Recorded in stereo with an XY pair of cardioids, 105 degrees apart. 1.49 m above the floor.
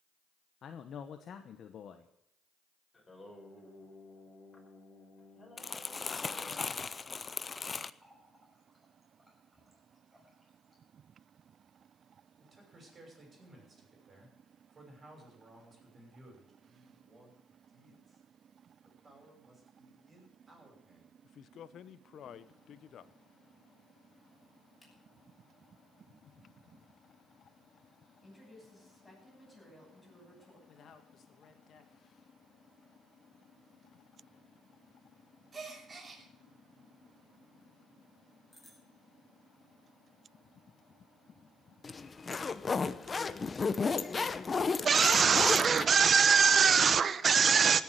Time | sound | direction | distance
0.6 | a man speaking | 55° left | 1.1 m
2.9 | singing | 15° left | 4.5 m
5.6 | crumpling | 25° left | 0.5 m
8.0 | a running tap | 10° right | 6 m
12.4 | a man speaking | 35° right | 6 m
16.6 | a man speaking | 20° right | 7 m
21.2 | a man speaking | 60° left | 0.9 m
24.8 | a finger snap | 20° left | 6.5 m
28.2 | a woman speaking | 20° left | 8 m
30.7 | a man speaking | 55° left | 2.5 m
35.5 | a gasp | 30° right | 3 m
38.5 | a bicycle bell | 5° left | 7 m
41.8 | a zipper | 30° left | 0.8 m
44.9 | a scream | 45° right | 0.8 m